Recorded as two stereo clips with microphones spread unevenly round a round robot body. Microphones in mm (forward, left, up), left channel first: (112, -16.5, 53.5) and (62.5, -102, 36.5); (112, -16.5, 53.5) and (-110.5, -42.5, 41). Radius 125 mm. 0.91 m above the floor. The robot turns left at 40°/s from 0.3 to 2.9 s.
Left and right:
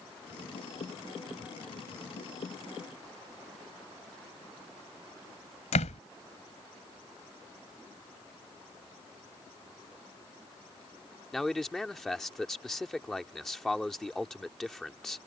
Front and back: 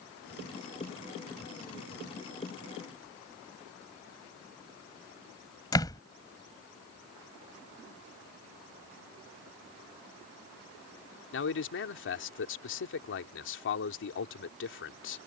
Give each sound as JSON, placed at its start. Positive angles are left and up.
{"t": 5.7, "sound": "a door slam", "azimuth_deg": 80}
{"t": 11.3, "sound": "a man speaking", "azimuth_deg": -25}